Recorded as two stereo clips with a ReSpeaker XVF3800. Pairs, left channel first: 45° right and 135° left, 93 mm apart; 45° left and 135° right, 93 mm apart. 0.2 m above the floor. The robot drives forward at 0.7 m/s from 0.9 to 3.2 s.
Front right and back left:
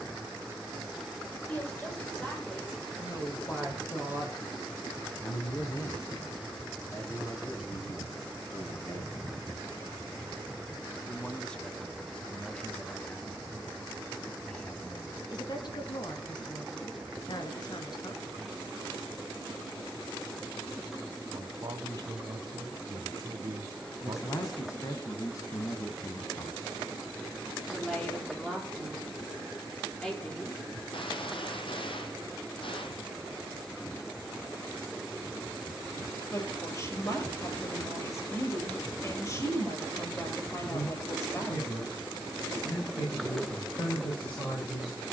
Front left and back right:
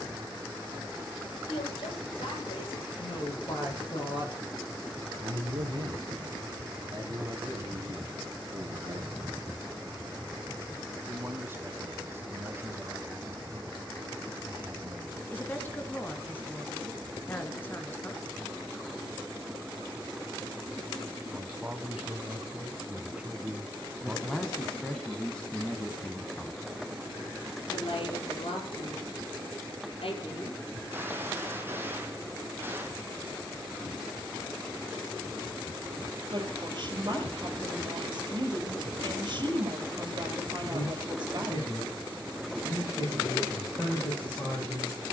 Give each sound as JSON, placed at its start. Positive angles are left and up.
{"t": 1.3, "sound": "a woman speaking", "azimuth_deg": 25, "distance_m": 8.0}
{"t": 3.0, "sound": "a woman speaking", "azimuth_deg": 10, "distance_m": 5.5}
{"t": 5.2, "sound": "a man speaking", "azimuth_deg": -100, "distance_m": 3.0}
{"t": 11.1, "sound": "a man speaking", "azimuth_deg": -115, "distance_m": 1.5}
{"t": 15.3, "sound": "a woman speaking", "azimuth_deg": -20, "distance_m": 2.0}
{"t": 21.3, "sound": "a man speaking", "azimuth_deg": 150, "distance_m": 1.4}
{"t": 24.0, "sound": "a man speaking", "azimuth_deg": -30, "distance_m": 1.8}
{"t": 27.7, "sound": "a woman speaking", "azimuth_deg": 30, "distance_m": 5.5}
{"t": 30.9, "sound": "a gunshot", "azimuth_deg": -70, "distance_m": 2.5}
{"t": 36.3, "sound": "a woman speaking", "azimuth_deg": -100, "distance_m": 6.0}
{"t": 40.6, "sound": "a man speaking", "azimuth_deg": -15, "distance_m": 9.5}